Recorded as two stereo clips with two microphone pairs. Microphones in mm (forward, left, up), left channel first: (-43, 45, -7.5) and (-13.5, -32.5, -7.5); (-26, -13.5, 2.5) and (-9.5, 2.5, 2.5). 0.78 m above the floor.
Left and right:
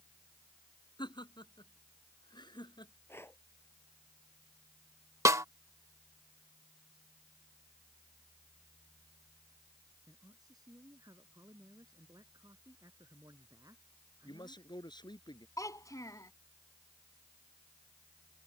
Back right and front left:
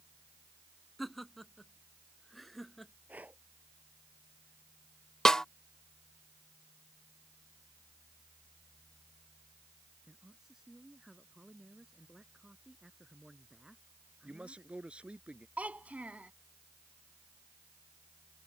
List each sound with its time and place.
1.0 s laughter: 135° left
3.1 s breathing: 50° left
5.2 s a snare drum: 90° right
10.0 s a man speaking: 30° right
14.2 s a man speaking: 80° left
15.6 s a child speaking: 65° left